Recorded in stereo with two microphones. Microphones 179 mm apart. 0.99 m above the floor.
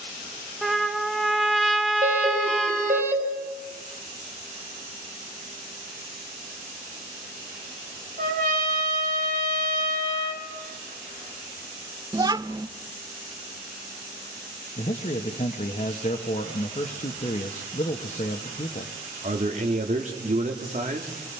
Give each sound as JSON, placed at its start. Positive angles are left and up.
{"t": 0.6, "sound": "a trumpet", "side_deg": 0, "distance_m": 1.0}
{"t": 2.0, "sound": "a doorbell", "side_deg": -45, "distance_m": 5.0}
{"t": 8.2, "sound": "a trumpet", "side_deg": -50, "distance_m": 3.5}
{"t": 12.1, "sound": "a child speaking", "side_deg": -20, "distance_m": 0.6}
{"t": 14.8, "sound": "a man speaking", "side_deg": 45, "distance_m": 1.3}
{"t": 19.2, "sound": "a man speaking", "side_deg": -45, "distance_m": 2.5}